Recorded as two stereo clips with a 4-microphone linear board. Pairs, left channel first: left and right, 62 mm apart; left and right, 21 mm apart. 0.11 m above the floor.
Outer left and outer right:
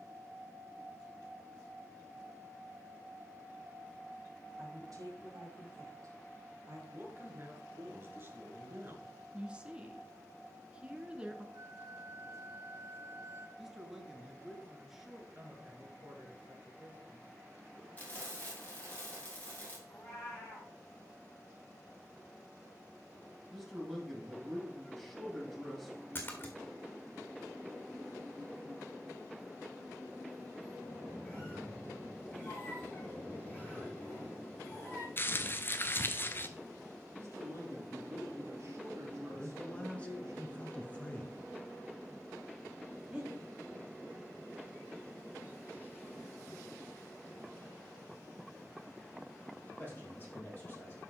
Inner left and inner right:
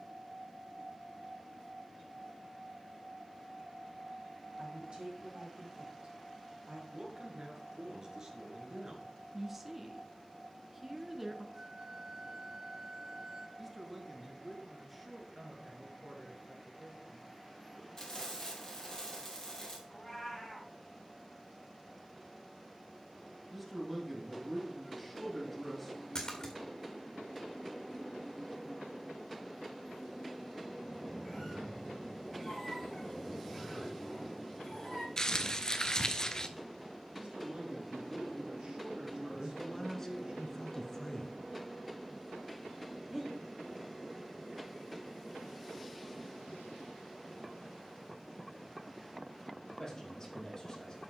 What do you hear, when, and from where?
4.6 s a woman speaking: 70° right (ahead or behind), 4 m; by 6.8 s 60° right (ahead or behind), 4 m
6.9 s a man speaking: 40° right (ahead or behind), 1.9 m
9.3 s a woman speaking: 15° right (ahead or behind), 1.2 m
11.5 s a flute: 55° right (ahead or behind), 1.2 m
13.6 s a man speaking: 5° right (ahead or behind), 1.3 m
15.3 s a man speaking: 30° right (ahead or behind), 2.5 m
18.0 s frying: 25° left (ahead or behind), 3.5 m
19.9 s a cat meowing: 25° left (ahead or behind), 4.5 m
23.5 s a man speaking: 5° right (ahead or behind), 4 m
26.1 s a splash: 35° left (ahead or behind), 1.9 m
30.8 s a squeak: 20° left (ahead or behind), 4.5 m
35.2 s crumpling: 35° left (ahead or behind), 0.7 m
37.1 s a man speaking: 55° right (ahead or behind), 3 m
39.3 s a man speaking: 20° left (ahead or behind), 1.1 m
43.1 s breathing: 15° right (ahead or behind), 3 m
49.8 s a man speaking: 30° left (ahead or behind), 4 m